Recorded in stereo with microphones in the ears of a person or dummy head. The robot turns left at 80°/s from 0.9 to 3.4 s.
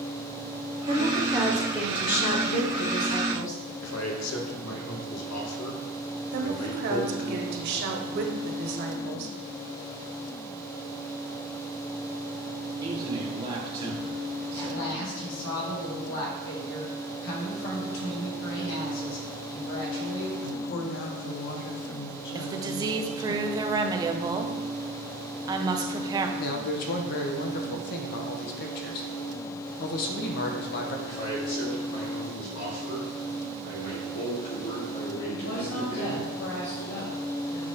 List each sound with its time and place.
0.9 s a woman speaking: 140° right, 1.3 m; by 3.5 s 20° left, 1.3 m
3.8 s a man speaking: 85° left, 1.3 m
6.3 s a woman speaking: 55° right (ahead or behind), 1.2 m
12.8 s a man speaking: 25° right (ahead or behind), 2 m
14.6 s a woman speaking: 75° left (ahead or behind), 2.5 m
20.4 s a woman speaking: 65° left (ahead or behind), 1.2 m
22.4 s a woman speaking: 20° right (ahead or behind), 0.8 m
26.4 s a man speaking: 50° left (ahead or behind), 1.0 m
31.1 s a man speaking: 70° left (ahead or behind), 3 m
35.3 s a woman speaking: 60° left (ahead or behind), 1.4 m